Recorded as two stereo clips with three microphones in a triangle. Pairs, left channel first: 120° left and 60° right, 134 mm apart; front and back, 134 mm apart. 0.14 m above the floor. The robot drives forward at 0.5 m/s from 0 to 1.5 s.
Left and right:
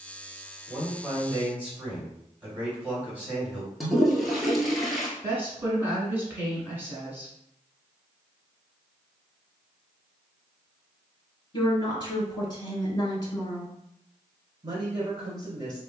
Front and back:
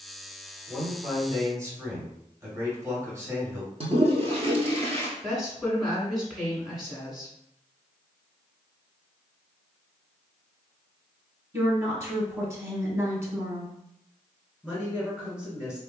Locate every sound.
0.7 s a man speaking: 110° right, 1.8 m; by 3.7 s 130° right, 1.9 m
3.8 s a toilet flushing: 150° right, 0.9 m
5.2 s a woman speaking: 90° right, 1.4 m
11.5 s a woman speaking: 135° left, 1.3 m
14.6 s a woman speaking: 100° right, 1.7 m